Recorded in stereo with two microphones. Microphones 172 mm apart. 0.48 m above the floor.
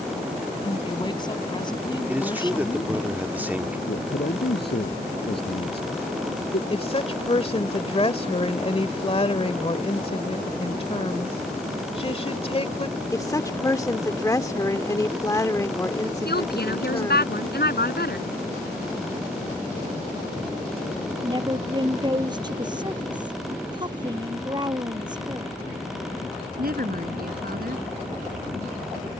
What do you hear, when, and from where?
0.6 s a woman speaking: 30° left (ahead or behind)
2.1 s a man speaking: 10° right (ahead or behind)
3.9 s a man speaking: 80° left
6.7 s a woman speaking: 35° left (ahead or behind)
13.1 s a woman speaking: 20° left (ahead or behind)
16.2 s a woman speaking: 75° left (ahead or behind)
21.2 s a woman speaking: 25° right (ahead or behind)
26.6 s a woman speaking: 65° right (ahead or behind)